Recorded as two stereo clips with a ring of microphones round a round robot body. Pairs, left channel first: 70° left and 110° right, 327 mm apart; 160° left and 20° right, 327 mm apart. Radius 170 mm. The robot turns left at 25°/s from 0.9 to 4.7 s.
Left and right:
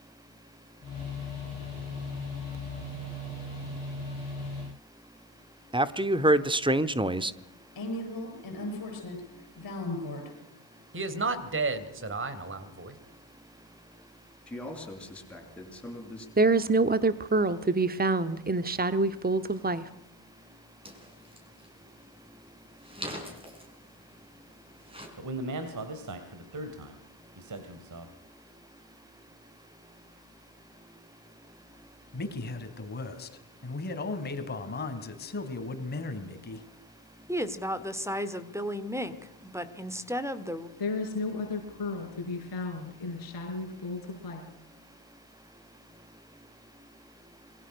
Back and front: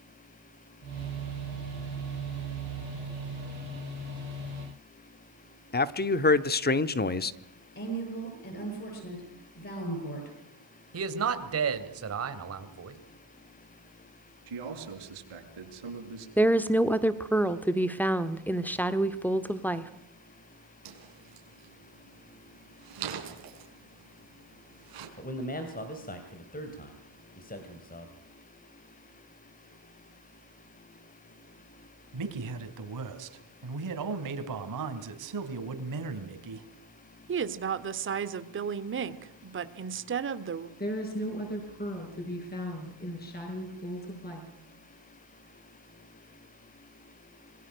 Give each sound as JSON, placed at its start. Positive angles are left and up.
{"t": 5.7, "sound": "a man speaking", "azimuth_deg": -175, "distance_m": 1.0}
{"t": 7.8, "sound": "a woman speaking", "azimuth_deg": 100, "distance_m": 9.0}
{"t": 10.9, "sound": "a man speaking", "azimuth_deg": -65, "distance_m": 3.0}
{"t": 14.5, "sound": "a man speaking", "azimuth_deg": -20, "distance_m": 6.0}
{"t": 16.4, "sound": "a woman speaking", "azimuth_deg": -125, "distance_m": 0.9}
{"t": 20.9, "sound": "a whoosh", "azimuth_deg": -40, "distance_m": 5.5}
{"t": 25.2, "sound": "a man speaking", "azimuth_deg": -140, "distance_m": 2.5}
{"t": 32.1, "sound": "a man speaking", "azimuth_deg": 5, "distance_m": 3.0}
{"t": 37.3, "sound": "a woman speaking", "azimuth_deg": -35, "distance_m": 1.5}
{"t": 40.8, "sound": "a woman speaking", "azimuth_deg": 95, "distance_m": 6.0}